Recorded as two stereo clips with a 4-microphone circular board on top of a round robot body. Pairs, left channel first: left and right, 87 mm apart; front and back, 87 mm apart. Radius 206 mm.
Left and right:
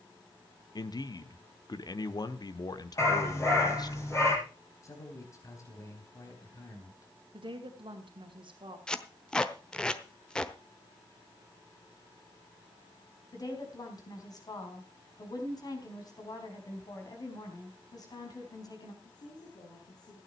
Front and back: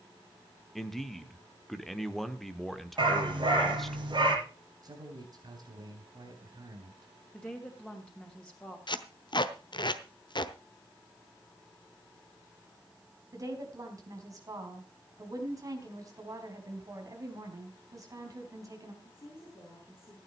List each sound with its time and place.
0.8 s a man speaking: 85° left, 1.4 m
3.0 s a dog barking: 150° left, 5.5 m
4.8 s a man speaking: 140° left, 3 m
7.3 s a woman speaking: 75° right, 3 m
8.9 s tape being pulled: 10° left, 1.2 m
13.3 s a woman speaking: 130° left, 4 m
19.0 s a woman speaking: 60° left, 5 m